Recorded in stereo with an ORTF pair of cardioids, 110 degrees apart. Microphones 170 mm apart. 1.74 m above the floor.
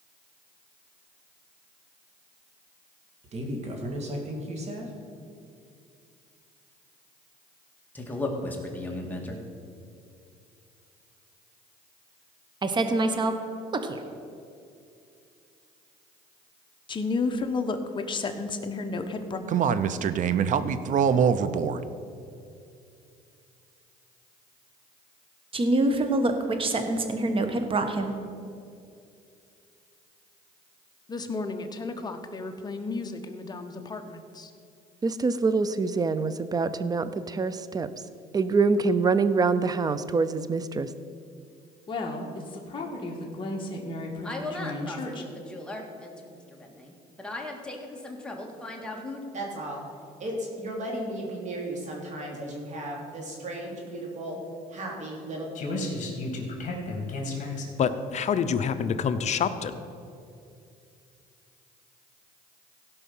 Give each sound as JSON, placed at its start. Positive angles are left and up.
{"t": 3.2, "sound": "a woman speaking", "azimuth_deg": -45, "distance_m": 2.5}
{"t": 8.0, "sound": "a man speaking", "azimuth_deg": 10, "distance_m": 2.0}
{"t": 12.6, "sound": "a woman speaking", "azimuth_deg": -30, "distance_m": 1.0}
{"t": 16.9, "sound": "a woman speaking", "azimuth_deg": 30, "distance_m": 1.1}
{"t": 19.5, "sound": "a man speaking", "azimuth_deg": -55, "distance_m": 0.7}
{"t": 25.5, "sound": "a woman speaking", "azimuth_deg": -35, "distance_m": 1.3}
{"t": 31.1, "sound": "a woman speaking", "azimuth_deg": 25, "distance_m": 1.1}
{"t": 35.0, "sound": "a woman speaking", "azimuth_deg": -25, "distance_m": 0.5}
{"t": 41.9, "sound": "a woman speaking", "azimuth_deg": 30, "distance_m": 1.7}
{"t": 44.2, "sound": "a woman speaking", "azimuth_deg": 5, "distance_m": 1.8}
{"t": 49.3, "sound": "a woman speaking", "azimuth_deg": -50, "distance_m": 3.0}
{"t": 55.5, "sound": "a man speaking", "azimuth_deg": 50, "distance_m": 3.0}
{"t": 57.8, "sound": "a man speaking", "azimuth_deg": 45, "distance_m": 0.7}